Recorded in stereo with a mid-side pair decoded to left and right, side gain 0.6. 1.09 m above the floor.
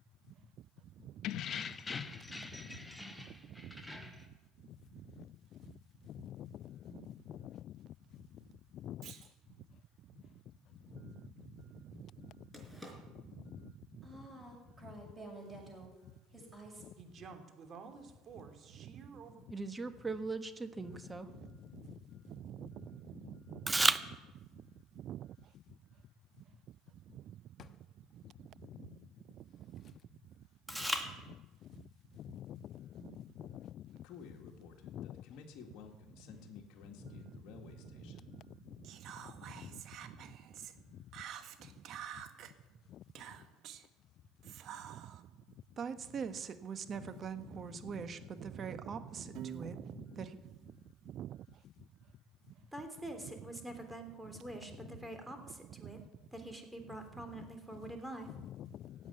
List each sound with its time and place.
1.2 s keys jangling: 65° left, 0.6 m; by 4.3 s straight ahead, 2.5 m
9.0 s a clunk: 50° right, 2.5 m
12.5 s a drawer: 5° right, 4.5 m
14.0 s a woman speaking: 15° right, 7 m
17.0 s a woman speaking: 45° right, 3 m
19.5 s a woman speaking: 15° right, 1.3 m
23.7 s chewing: 15° right, 0.7 m
27.6 s a drawer: 45° left, 1.0 m
30.7 s chewing: straight ahead, 2 m
33.9 s a man speaking: 65° left, 1.9 m
38.8 s whispering: 60° right, 1.8 m
45.8 s a woman speaking: 40° right, 1.4 m
49.4 s a piano: 60° right, 1.2 m
52.7 s a woman speaking: 5° right, 3 m